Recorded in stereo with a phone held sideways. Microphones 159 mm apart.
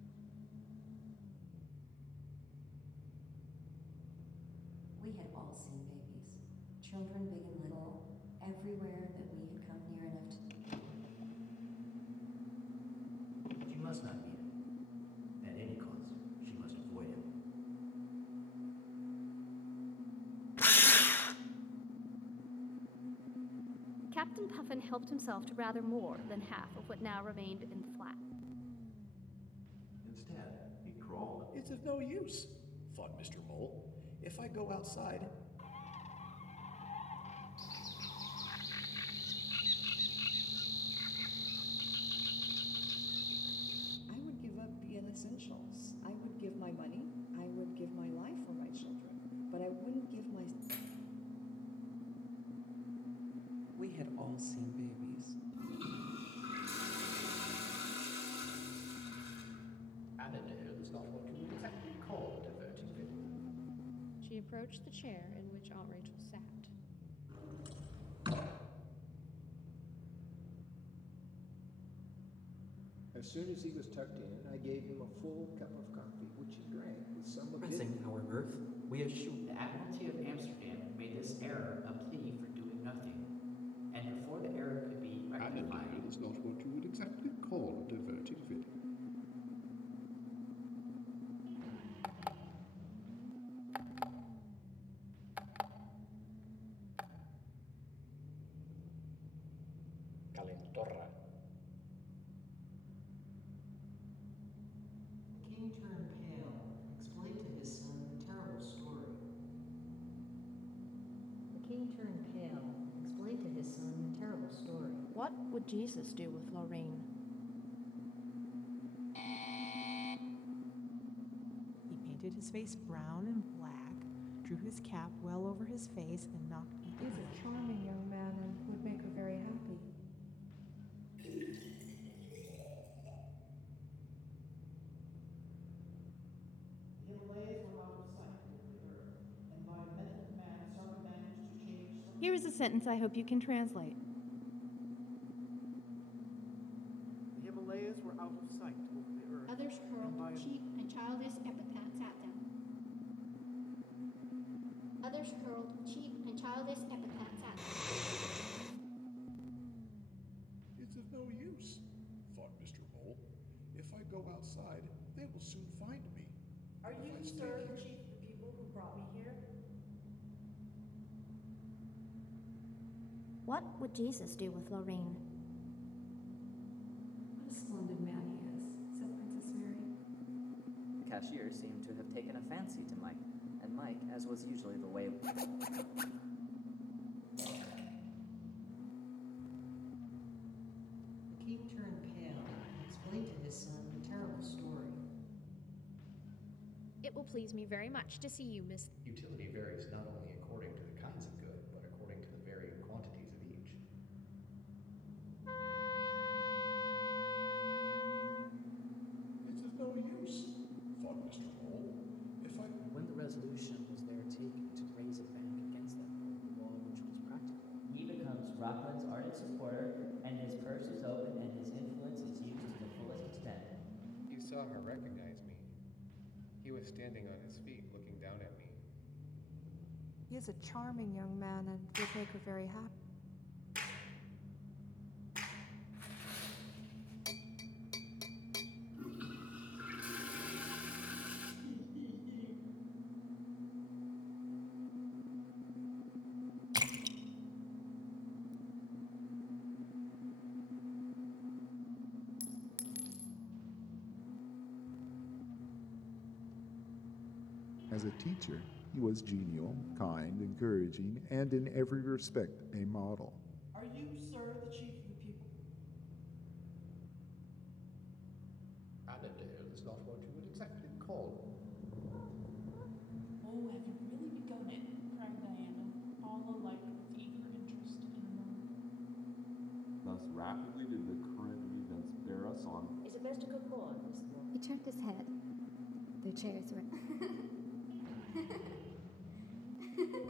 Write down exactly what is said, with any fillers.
We had all seen babies, children big and little, everywhere that we had come near enough to... She must not meet him. At any cost, she must avoid him. Captain Puffin helped himself to rather more than half of what now remained in the flat. Instead, he crawled. It's of no use, thought Mister Mole. If I go outside... I would give up the essentials. I would give my money. I would give my life for my children. But I wouldn't give my... We had all seen babies. Annandale is not what you would exactly call a diverting film. She approached the chair in which Aunt Rachel sat. As soon as he was tucked in, I gave him a full cup of coffee, which he drank with some of it. Pressing our mirth, we assure the Admiralty of Amsterdam made this error a plea for doing nothing. And before the error could be rectified... Annandale is not what you would exactly call a diverting video. Calentorra. The king turned pale, explained to his son the terrible story. The king turned pale. Explained to his son the terrible story. What would Jesus do with Lorraine? He painted his face brown and black, drew his cap well over his face, and knocked. He's a charming young man and would make her very happy. The Himalayas were out of sight of the earth, and by a method of man, some managed to change. Here is a sentence I hope you can translate. The Himalayas were out of sight over the earth. Others curled with cheap and childish epithets at them. Others curled cheap and childish epithets at them. It's of no use, thought Mister Mole. If I go outside, they will soon find me. Are you, sir, the chief of the people who brought me here? What would Jesus do with Lorraine? What a splendid man he is, said Princess Mary. The cashier seemed to have taken a fancy to Mike, and Mike, as was usually the way... The king turned pale and explained to his son the terrible story. It will please me very much to see you, Miss... Utility varies not only according to the kinds of good, but according to the varying quantities of each. It's of no use, thought Mister Mole. If I... When the resolution was there taken to raise a bank against that wall which was practical. He becomes Rockland's ardent supporter, and his purse is open and his influence is used to the fullest extent. You saw her recognize me. He was standing on his feet, looking down at me. He is a charming young man and would make her very happy. As a teacher, he was genial, kind, encouraging, and in every respect a model. Are you, sir, the chief of the people? Annandale is not what you would exactly call. Oh, have you really begun it? Cried Diana, all alike with eager interest in the moment. Thus rapidly did the current of events bear us on. Is it best to go on, Miss Moore? He turned his head. Their chairs were...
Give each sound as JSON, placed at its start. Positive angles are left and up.
{"t": 5.0, "sound": "a woman speaking", "side_deg": -30, "distance_m": 7.0}
{"t": 10.5, "sound": "a drawer", "side_deg": 50, "distance_m": 2.5}
{"t": 13.7, "sound": "a man speaking", "side_deg": -15, "distance_m": 8.0}
{"t": 20.6, "sound": "a drill", "side_deg": 15, "distance_m": 1.0}
{"t": 24.1, "sound": "a woman speaking", "side_deg": -10, "distance_m": 0.8}
{"t": 30.0, "sound": "a man speaking", "side_deg": 20, "distance_m": 9.0}
{"t": 31.5, "sound": "a man speaking", "side_deg": 60, "distance_m": 2.0}
{"t": 35.6, "sound": "a bird", "side_deg": 45, "distance_m": 1.2}
{"t": 37.6, "sound": "a bird", "side_deg": 20, "distance_m": 1.1}
{"t": 44.1, "sound": "a woman speaking", "side_deg": 60, "distance_m": 1.2}
{"t": 50.6, "sound": "keys jangling", "side_deg": -85, "distance_m": 3.0}
{"t": 53.7, "sound": "a woman speaking", "side_deg": -60, "distance_m": 1.6}
{"t": 55.5, "sound": "a toilet flushing", "side_deg": -40, "distance_m": 8.0}
{"t": 60.2, "sound": "a man speaking", "side_deg": 10, "distance_m": 7.5}
{"t": 64.2, "sound": "a woman speaking", "side_deg": 55, "distance_m": 1.0}
{"t": 67.3, "sound": "a sliding door", "side_deg": -35, "distance_m": 9.0}
{"t": 73.1, "sound": "a man speaking", "side_deg": -45, "distance_m": 2.0}
{"t": 77.6, "sound": "a man speaking", "side_deg": -10, "distance_m": 4.0}
{"t": 79.5, "sound": "a man speaking", "side_deg": -45, "distance_m": 8.0}
{"t": 85.4, "sound": "a man speaking", "side_deg": 65, "distance_m": 2.0}
{"t": 92.0, "sound": "an alarm clock", "side_deg": -10, "distance_m": 1.1}
{"t": 100.3, "sound": "a man speaking", "side_deg": -55, "distance_m": 2.5}
{"t": 105.3, "sound": "a woman speaking", "side_deg": -40, "distance_m": 9.5}
{"t": 111.5, "sound": "a woman speaking", "side_deg": -45, "distance_m": 3.5}
{"t": 115.2, "sound": "a woman speaking", "side_deg": 10, "distance_m": 0.9}
{"t": 119.2, "sound": "a buzzer", "side_deg": 45, "distance_m": 1.6}
{"t": 121.9, "sound": "a woman speaking", "side_deg": 0, "distance_m": 0.9}
{"t": 127.0, "sound": "a woman speaking", "side_deg": -65, "distance_m": 1.8}
{"t": 131.2, "sound": "a splash", "side_deg": -60, "distance_m": 9.0}
{"t": 137.0, "sound": "a man speaking", "side_deg": -45, "distance_m": 6.5}
{"t": 142.2, "sound": "a woman speaking", "side_deg": 45, "distance_m": 0.6}
{"t": 147.4, "sound": "a man speaking", "side_deg": 10, "distance_m": 2.5}
{"t": 149.5, "sound": "a woman speaking", "side_deg": -50, "distance_m": 2.0}
{"t": 155.0, "sound": "a woman speaking", "side_deg": -30, "distance_m": 3.5}
{"t": 157.6, "sound": "snoring", "side_deg": 0, "distance_m": 0.6}
{"t": 160.8, "sound": "a man speaking", "side_deg": -70, "distance_m": 1.8}
{"t": 166.8, "sound": "a woman speaking", "side_deg": -70, "distance_m": 5.0}
{"t": 173.5, "sound": "a woman speaking", "side_deg": 15, "distance_m": 1.0}
{"t": 177.4, "sound": "a woman speaking", "side_deg": 10, "distance_m": 9.0}
{"t": 181.0, "sound": "a man speaking", "side_deg": -20, "distance_m": 2.0}
{"t": 185.2, "sound": "a zipper", "side_deg": 85, "distance_m": 0.7}
{"t": 187.4, "sound": "a splash", "side_deg": -40, "distance_m": 6.0}
{"t": 191.3, "sound": "a woman speaking", "side_deg": -70, "distance_m": 6.5}
{"t": 197.0, "sound": "a woman speaking", "side_deg": 60, "distance_m": 0.6}
{"t": 199.0, "sound": "a man speaking", "side_deg": -70, "distance_m": 5.5}
{"t": 205.5, "sound": "a trumpet", "side_deg": 25, "distance_m": 0.7}
{"t": 209.4, "sound": "a man speaking", "side_deg": 35, "distance_m": 4.5}
{"t": 212.8, "sound": "a man speaking", "side_deg": 20, "distance_m": 4.0}
{"t": 217.9, "sound": "a man speaking", "side_deg": -20, "distance_m": 5.0}
{"t": 224.3, "sound": "a man speaking", "side_deg": 65, "distance_m": 2.5}
{"t": 230.3, "sound": "a woman speaking", "side_deg": 20, "distance_m": 0.8}
{"t": 231.9, "sound": "a crack", "side_deg": -65, "distance_m": 5.5}
{"t": 235.9, "sound": "tearing paper", "side_deg": 10, "distance_m": 9.0}
{"t": 237.2, "sound": "a bell", "side_deg": 25, "distance_m": 0.5}
{"t": 238.9, "sound": "a toilet flushing", "side_deg": -10, "distance_m": 3.0}
{"t": 241.6, "sound": "laughter", "side_deg": -45, "distance_m": 7.0}
{"t": 246.7, "sound": "a splash", "side_deg": -25, "distance_m": 1.2}
{"t": 252.4, "sound": "a clink", "side_deg": -15, "distance_m": 3.5}
{"t": 257.9, "sound": "a man speaking", "side_deg": 20, "distance_m": 0.5}
{"t": 263.7, "sound": "a woman speaking", "side_deg": -45, "distance_m": 5.5}
{"t": 269.1, "sound": "a man speaking", "side_deg": -25, "distance_m": 4.0}
{"t": 271.5, "sound": "a bird", "side_deg": 15, "distance_m": 4.0}
{"t": 273.4, "sound": "a woman speaking", "side_deg": -30, "distance_m": 5.0}
{"t": 280.0, "sound": "a man speaking", "side_deg": 20, "distance_m": 1.8}
{"t": 283.0, "sound": "a woman speaking", "side_deg": -40, "distance_m": 3.5}
{"t": 284.5, "sound": "a woman speaking", "side_deg": -20, "distance_m": 1.2}
{"t": 286.9, "sound": "a giggle", "side_deg": -20, "distance_m": 3.5}